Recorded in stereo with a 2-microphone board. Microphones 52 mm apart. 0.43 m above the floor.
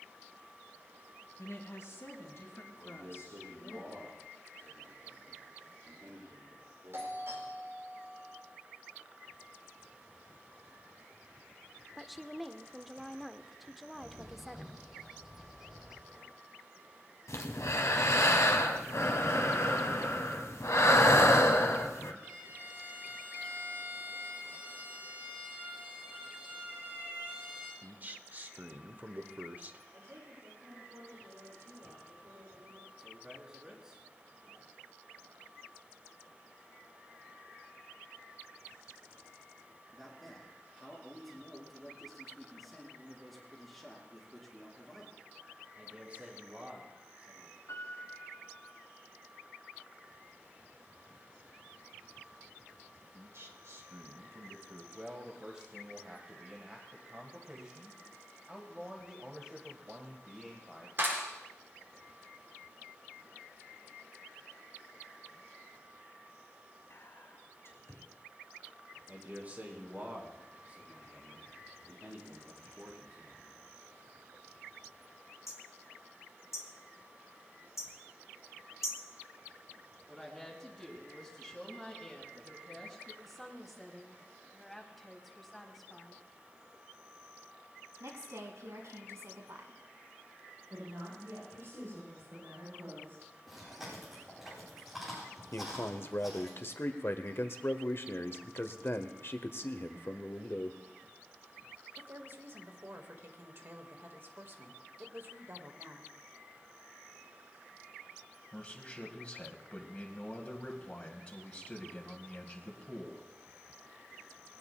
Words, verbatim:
And it has seven different crusts. But she remained from July ninth to July twenty-seventh. Each string from the first. Not bad. How are we to know to what distance we can send one of those pretty shot with which we are provided? I dare say you are. Each string from the first. Well, the first thing will have to be an act of convocation, outlawing the ownership of one being by. I dare say you are. Anything but important. What I had to do was to show my aunt that her past with the sun was setting, her appetites were satisfied. Next day, Pierre came to say goodbye. But not yet for Susan as the matter closed. He inclines rather to street fighting against revolutionaries because then she could see him from the window. If there was reason before for taking the trail of the headless horseman, it was redoubled now. Mercer shook his head, but made no other reply until we stood again on the edge of the pool.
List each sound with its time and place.
1.4 s a woman speaking: 60° left (ahead or behind), 2.5 m; by 3.8 s 50° left (ahead or behind), 5 m
2.8 s a man speaking: 70° right (ahead or behind), 5.5 m
6.9 s a doorbell: 55° right (ahead or behind), 5.5 m
12.0 s a woman speaking: centre (ahead or behind), 0.7 m
13.9 s a bird: 10° right (ahead or behind), 8.5 m
17.3 s breathing: 75° left (ahead or behind), 1.6 m
22.2 s a violin: 40° right (ahead or behind), 5 m
27.8 s a man speaking: 35° right (ahead or behind), 1.1 m
29.9 s a woman speaking: 65° right (ahead or behind), 6 m
33.0 s a man speaking: 15° right (ahead or behind), 4 m
39.9 s a man speaking: centre (ahead or behind), 4.5 m
45.8 s a man speaking: 25° right (ahead or behind), 4.5 m
47.7 s a piano: 80° left, 1.9 m
53.1 s a man speaking: 60° right (ahead or behind), 2.5 m
54.9 s a man speaking: 20° right (ahead or behind), 1.8 m
61.0 s a clap: 45° right (ahead or behind), 6 m
66.9 s whispering: 55° left (ahead or behind), 5 m
69.1 s a man speaking: 35° right (ahead or behind), 4 m
75.5 s hammering: 70° left (ahead or behind), 2 m
80.1 s a woman speaking: centre (ahead or behind), 3.5 m
83.2 s a woman speaking: centre (ahead or behind), 3 m
88.0 s a woman speaking: 70° right (ahead or behind), 3 m
90.7 s a woman speaking: 50° right (ahead or behind), 8.5 m
93.5 s chewing: 5° right (ahead or behind), 10 m
95.5 s a man speaking: 50° left (ahead or behind), 1.1 m
102.0 s a woman speaking: 50° right (ahead or behind), 1.9 m
108.5 s a man speaking: 25° left (ahead or behind), 2 m